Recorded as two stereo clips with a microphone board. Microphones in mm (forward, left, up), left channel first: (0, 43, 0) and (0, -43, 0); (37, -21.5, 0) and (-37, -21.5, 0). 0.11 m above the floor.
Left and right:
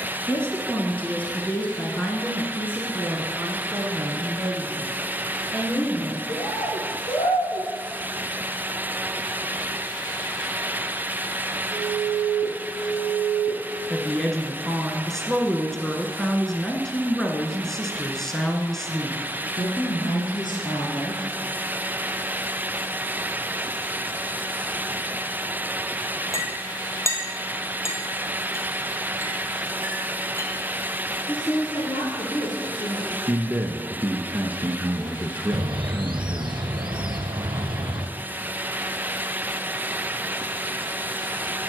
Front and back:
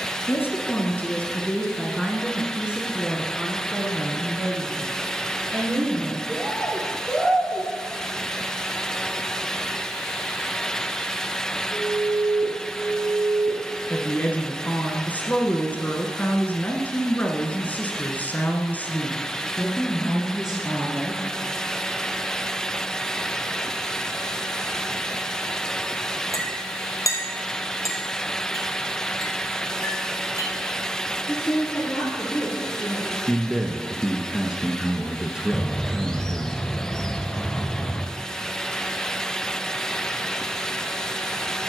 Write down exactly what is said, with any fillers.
Here's the Energy is produced by binding a piece of wood on a forehead and radius. Aluminum. At the edge of the pond, the slow little turtle found his nineteen brothers and sisters sound asleep, looking home to his father. In bed, he passed an hour the thrill turned him.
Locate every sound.
0.3 s a woman speaking: 25° left, 1.9 m; by 6.2 s 160° left, 3 m
6.3 s a bird: 100° left, 3 m
11.7 s an alarm: 140° right, 3 m
13.9 s a woman speaking: 15° left, 1.1 m
19.6 s a woman speaking: 90° left, 2 m
26.3 s a clink: 35° left, 2 m
31.3 s a woman speaking: 65° left, 2.5 m
33.3 s a man speaking: 115° right, 1.1 m
35.5 s a bird: 85° right, 1.2 m